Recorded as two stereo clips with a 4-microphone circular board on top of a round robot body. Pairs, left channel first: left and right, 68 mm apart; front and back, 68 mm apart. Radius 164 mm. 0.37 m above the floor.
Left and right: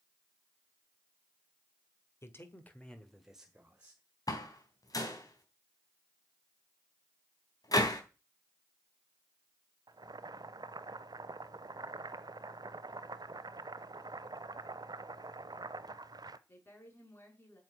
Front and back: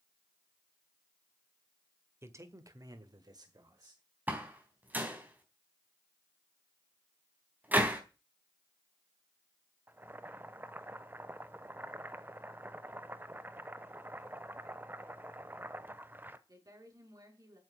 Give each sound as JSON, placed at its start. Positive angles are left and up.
{"t": 2.2, "sound": "a man speaking", "azimuth_deg": 130, "distance_m": 2.0}
{"t": 4.3, "sound": "a door slam", "azimuth_deg": 115, "distance_m": 4.0}
{"t": 9.9, "sound": "boiling", "azimuth_deg": -115, "distance_m": 0.6}
{"t": 16.5, "sound": "a woman speaking", "azimuth_deg": 145, "distance_m": 5.5}